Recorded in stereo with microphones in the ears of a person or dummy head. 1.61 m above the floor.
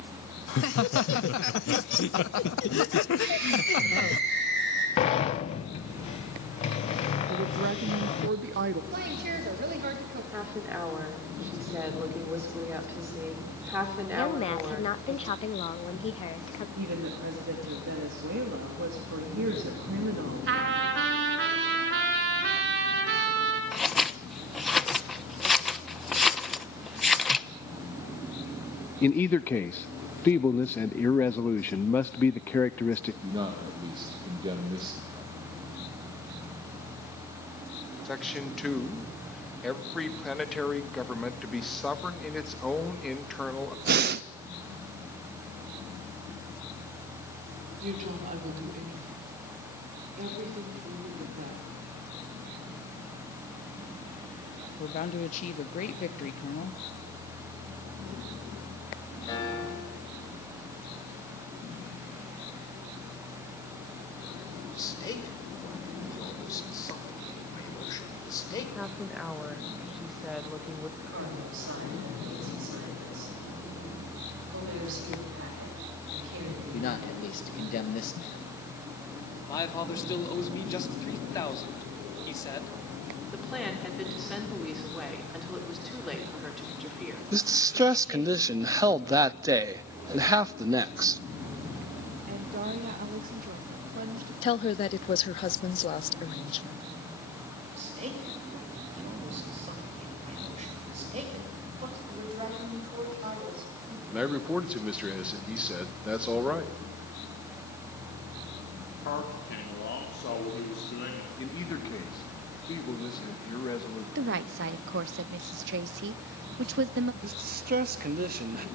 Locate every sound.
0.5 s laughter: 70° left (ahead or behind), 0.7 m
3.2 s a scream: 65° right (ahead or behind), 5 m
5.0 s a sliding door: 35° left (ahead or behind), 0.8 m
7.3 s a woman speaking: 60° right (ahead or behind), 0.8 m
8.9 s a woman speaking: 50° right (ahead or behind), 4.5 m
10.3 s a woman speaking: 15° right (ahead or behind), 5.5 m
14.2 s a woman speaking: 35° left (ahead or behind), 1.5 m
16.8 s a woman speaking: 70° right (ahead or behind), 3 m
20.5 s a trumpet: 65° right (ahead or behind), 3.5 m
23.7 s scissors: 5° right (ahead or behind), 1.2 m
29.0 s a man speaking: 10° left (ahead or behind), 0.5 m
33.2 s a man speaking: 25° right (ahead or behind), 2.5 m
38.0 s a man speaking: 5° left (ahead or behind), 1.7 m
43.9 s breathing: 50° right (ahead or behind), 0.7 m
47.8 s a woman speaking: 45° right (ahead or behind), 5.5 m
54.8 s a woman speaking: 40° left (ahead or behind), 1.2 m
59.3 s a piano: 20° left (ahead or behind), 7.5 m
64.7 s a man speaking: 20° left (ahead or behind), 6 m
68.8 s a woman speaking: centre (ahead or behind), 1.2 m
71.0 s a woman speaking: 70° right (ahead or behind), 9.5 m
76.7 s a man speaking: 50° left (ahead or behind), 1.8 m
79.5 s a man speaking: 20° left (ahead or behind), 3 m
83.3 s a woman speaking: centre (ahead or behind), 5 m
87.3 s a man speaking: 20° right (ahead or behind), 0.6 m
92.3 s a woman speaking: 45° right (ahead or behind), 2 m
94.4 s a woman speaking: 30° left (ahead or behind), 0.6 m
97.7 s a man speaking: 35° right (ahead or behind), 7.5 m
102.1 s a woman speaking: 30° right (ahead or behind), 9.5 m
104.1 s a man speaking: centre (ahead or behind), 1.9 m
109.0 s a man speaking: 60° left (ahead or behind), 5 m
111.4 s a man speaking: 25° left (ahead or behind), 3 m
114.2 s a woman speaking: 60° right (ahead or behind), 0.8 m
117.2 s a man speaking: 45° right (ahead or behind), 1.0 m